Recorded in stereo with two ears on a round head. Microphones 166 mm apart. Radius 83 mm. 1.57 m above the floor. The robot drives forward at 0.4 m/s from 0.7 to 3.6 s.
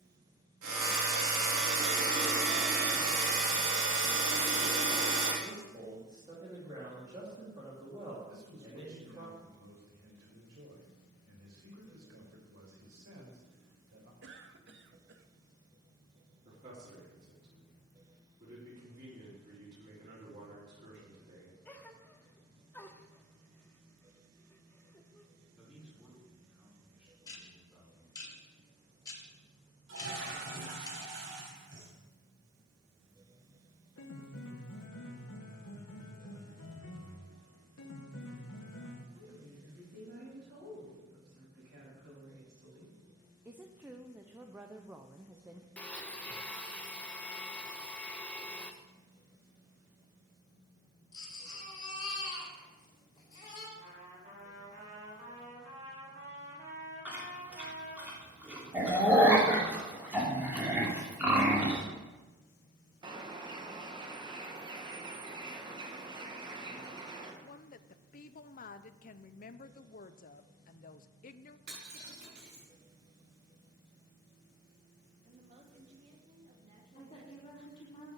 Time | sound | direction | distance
0.6 | a drill | 85° right | 3.5 m
5.4 | a man speaking | 25° right (ahead or behind) | 3 m
8.3 | a man speaking | 80° right | 5.5 m
14.2 | a cough | 70° right (ahead or behind) | 1.5 m
16.4 | a man speaking | 50° right (ahead or behind) | 4 m
21.6 | a gasp | 10° left (ahead or behind) | 1.1 m
25.6 | a man speaking | 5° right (ahead or behind) | 6 m
27.3 | ticking | 20° left (ahead or behind) | 2.5 m
29.9 | a toilet flushing | 75° right (ahead or behind) | 4.5 m
34.0 | a piano | 85° left | 1.7 m
39.1 | a woman speaking | 60° right (ahead or behind) | 7.5 m
43.5 | a woman speaking | 10° right (ahead or behind) | 0.8 m
45.8 | a blender | 5° left (ahead or behind) | 0.9 m
51.1 | a baby crying | 20° left (ahead or behind) | 4 m
53.8 | a trumpet | 40° right (ahead or behind) | 4.5 m
57.0 | chewing | 10° right (ahead or behind) | 3 m
63.0 | a bird | 25° right (ahead or behind) | 1.5 m
67.4 | a woman speaking | 45° left (ahead or behind) | 0.6 m
71.7 | breaking glass | 60° right (ahead or behind) | 7.5 m
75.2 | a woman speaking | 35° right (ahead or behind) | 2.5 m
77.0 | a woman speaking | 30° left (ahead or behind) | 3.5 m